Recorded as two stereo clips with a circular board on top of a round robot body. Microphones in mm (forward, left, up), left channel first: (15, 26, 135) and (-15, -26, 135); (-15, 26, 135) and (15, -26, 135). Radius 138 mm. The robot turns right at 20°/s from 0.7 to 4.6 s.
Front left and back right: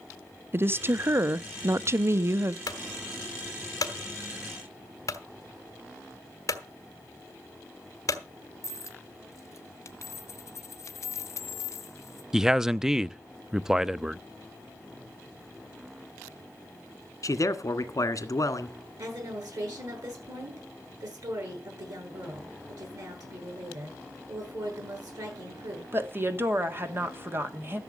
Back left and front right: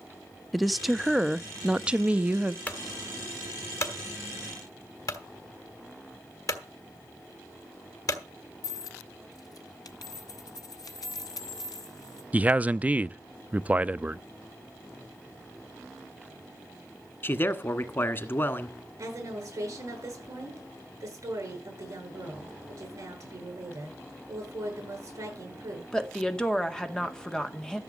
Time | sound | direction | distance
0.5 | a woman speaking | 150° right | 0.7 m
2.7 | a clunk | 55° left | 1.6 m
8.6 | a dropped coin | 100° left | 0.8 m
12.3 | a man speaking | 50° right | 0.6 m
17.2 | a man speaking | 75° left | 1.8 m
19.0 | a woman speaking | 100° right | 10 m
25.9 | a woman speaking | 165° right | 2.0 m